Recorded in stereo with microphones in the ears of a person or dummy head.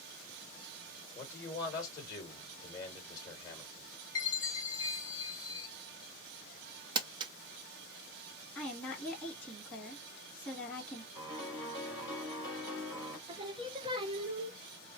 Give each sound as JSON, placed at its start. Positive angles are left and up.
{"t": 1.1, "sound": "a man speaking", "side_deg": 20, "distance_m": 2.5}
{"t": 4.2, "sound": "a chime", "side_deg": 20, "distance_m": 2.5}
{"t": 7.0, "sound": "crumpling", "side_deg": -30, "distance_m": 0.6}
{"t": 8.6, "sound": "a woman speaking", "side_deg": 5, "distance_m": 2.0}
{"t": 11.2, "sound": "a piano", "side_deg": 20, "distance_m": 2.5}
{"t": 13.3, "sound": "singing", "side_deg": -30, "distance_m": 0.8}